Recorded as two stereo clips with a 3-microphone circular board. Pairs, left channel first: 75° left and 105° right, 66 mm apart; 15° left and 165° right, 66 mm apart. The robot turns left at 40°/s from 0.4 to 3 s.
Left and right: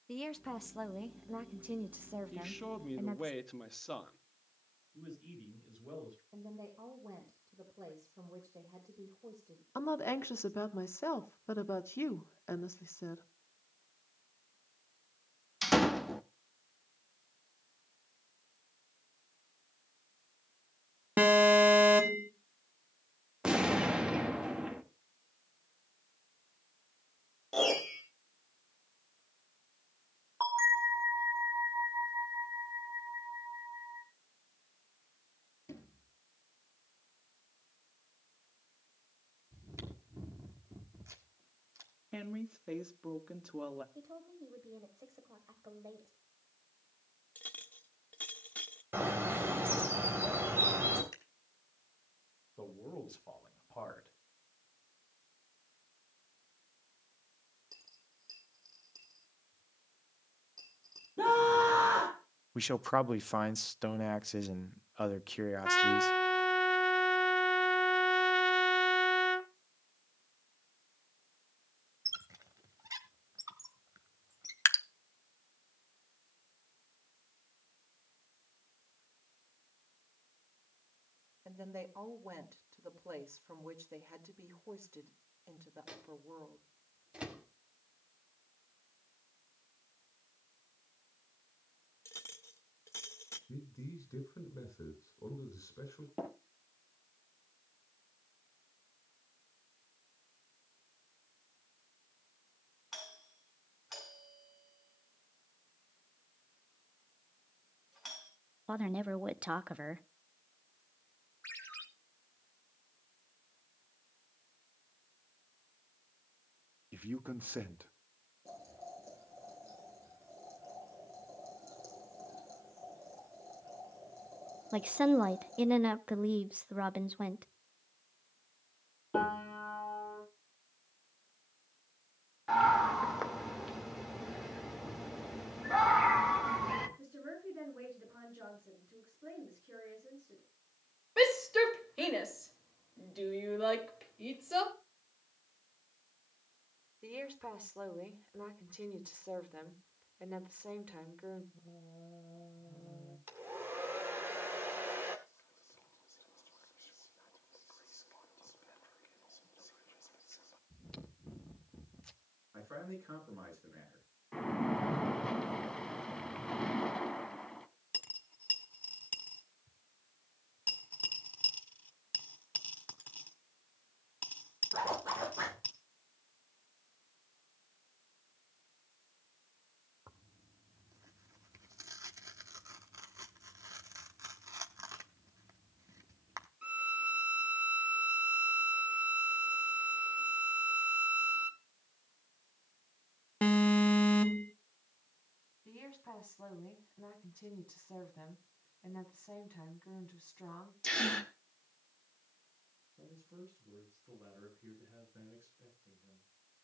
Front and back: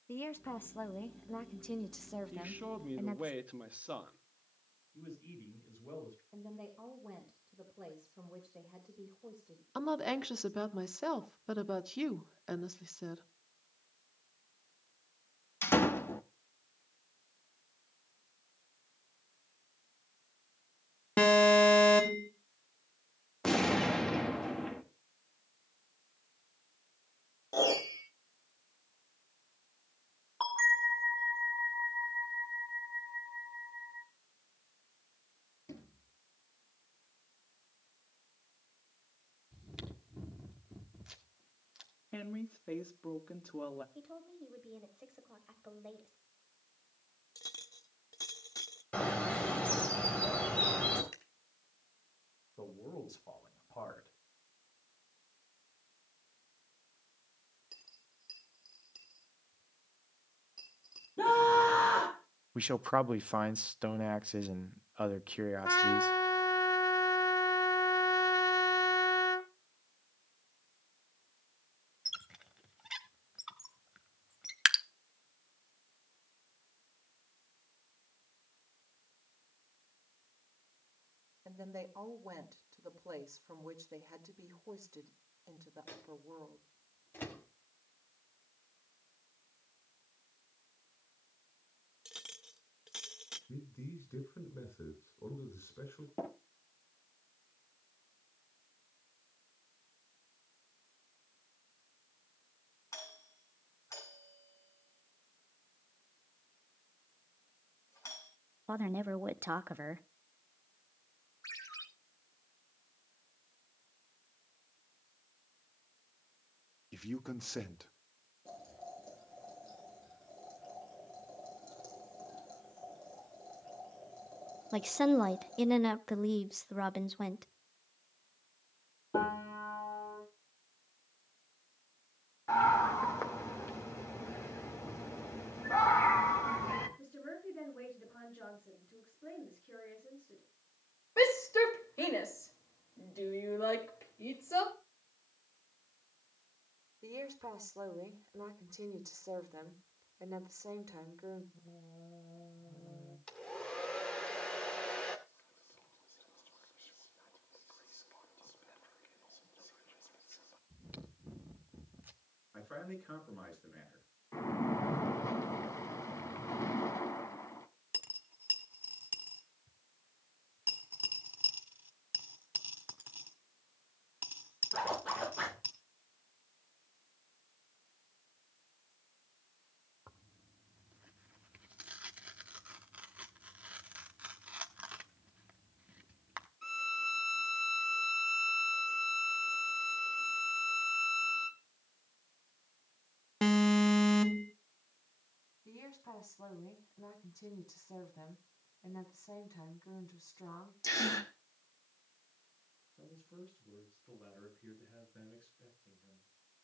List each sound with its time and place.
0.1 s a woman speaking: 5° right, 1.0 m; by 3.3 s 110° right, 1.0 m
2.3 s a man speaking: 175° right, 1.1 m; by 4.2 s 155° left, 1.1 m
4.9 s a man speaking: 35° right, 7.5 m
6.3 s a woman speaking: 90° right, 3 m
9.8 s a woman speaking: 110° left, 1.0 m
15.6 s a door slam: 15° right, 0.6 m
21.2 s an alarm: 50° right, 1.6 m
23.4 s an explosion: 55° right, 1.2 m
27.5 s a piano: 5° right, 3.5 m
30.4 s a bell: 65° right, 2.5 m
35.7 s a sliding door: 40° left, 6 m
39.5 s chewing: 90° right, 1.7 m
42.1 s a woman speaking: 40° right, 1.3 m
44.0 s a woman speaking: 90° right, 2.5 m
47.4 s a clink: 10° left, 0.7 m
48.9 s a bird: 55° right, 3 m
51.1 s scissors: 45° left, 4 m
52.6 s a man speaking: 5° left, 3.5 m
57.7 s a dropped coin: 85° right, 4.5 m
61.2 s a scream: 50° right, 4.5 m
62.5 s a man speaking: 160° left, 0.5 m
65.7 s a trumpet: 5° right, 0.6 m
72.0 s a squeak: 85° right, 1.1 m
74.7 s dripping: 115° left, 0.6 m
81.5 s a woman speaking: 145° right, 1.9 m
85.9 s a microwave: 35° right, 1.9 m
92.0 s a clink: 115° left, 1.0 m
93.5 s a man speaking: 55° left, 3 m
96.2 s tapping: 35° right, 6 m
102.9 s a doorbell: 20° right, 8 m
108.7 s a woman speaking: 160° right, 0.6 m
111.4 s a ringtone: 10° left, 6 m
116.9 s a man speaking: 75° right, 1.0 m
118.5 s boiling: 65° right, 6.5 m
124.7 s a woman speaking: 80° right, 0.6 m
129.1 s a piano: straight ahead, 7 m
132.5 s a scream: 20° right, 2.5 m
137.0 s a woman speaking: 50° right, 9.5 m
141.2 s a shout: 20° right, 3.5 m
147.0 s a woman speaking: 170° right, 2 m
151.5 s singing: 5° left, 6 m
153.3 s a hair dryer: 55° right, 2 m
155.3 s whispering: 55° left, 1.2 m
160.7 s chewing: 150° left, 1.0 m
162.5 s a man speaking: 60° right, 9 m
164.3 s a splash: 5° right, 0.8 m
167.9 s a dropped coin: 140° left, 1.5 m
174.7 s a zipper: 60° right, 9 m
180.1 s tearing paper: 105° right, 0.9 m
186.6 s a violin: 75° right, 1.1 m
193.4 s an alarm: 85° left, 0.9 m
195.7 s a woman speaking: 5° left, 5.5 m
200.8 s a gasp: straight ahead, 2 m
203.0 s a man speaking: 55° right, 9 m